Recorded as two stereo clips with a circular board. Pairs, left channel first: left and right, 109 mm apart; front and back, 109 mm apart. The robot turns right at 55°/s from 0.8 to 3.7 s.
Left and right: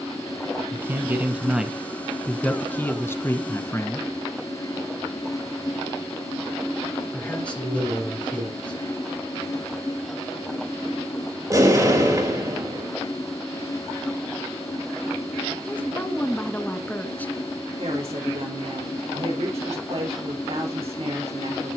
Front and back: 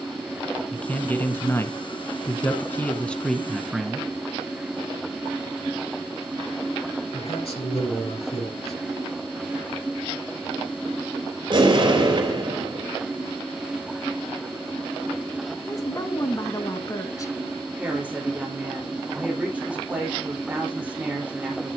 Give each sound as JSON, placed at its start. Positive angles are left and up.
{"t": 0.7, "sound": "a man speaking", "azimuth_deg": -65, "distance_m": 1.2}
{"t": 7.1, "sound": "a man speaking", "azimuth_deg": 15, "distance_m": 5.0}
{"t": 11.5, "sound": "an explosion", "azimuth_deg": -140, "distance_m": 4.0}
{"t": 15.7, "sound": "a woman speaking", "azimuth_deg": 25, "distance_m": 1.5}
{"t": 17.8, "sound": "a woman speaking", "azimuth_deg": -105, "distance_m": 5.5}